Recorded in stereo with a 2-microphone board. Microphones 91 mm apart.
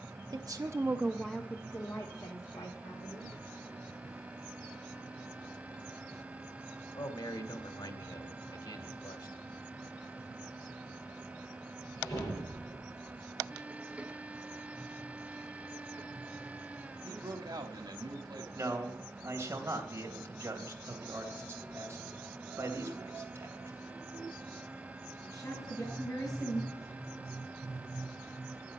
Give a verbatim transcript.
The children will go wild with delight, Betty cried happily. Oh, Mary, don't remind me of it. Again he blushed. He broke out in a new playful... No, I shall not be able to judge of the artist's capacity by these rags of talent. Sharp could get some very soon.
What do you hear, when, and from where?
0.3 s a woman speaking: 50° right (ahead or behind), 1.2 m; by 3.4 s 60° left (ahead or behind), 2.5 m
7.0 s a man speaking: 60° left (ahead or behind), 2.5 m
12.0 s a whoosh: 40° left (ahead or behind), 9 m
17.0 s a man speaking: 50° right (ahead or behind), 1.7 m
18.6 s a man speaking: 30° right (ahead or behind), 3 m
25.3 s a woman speaking: 40° left (ahead or behind), 8 m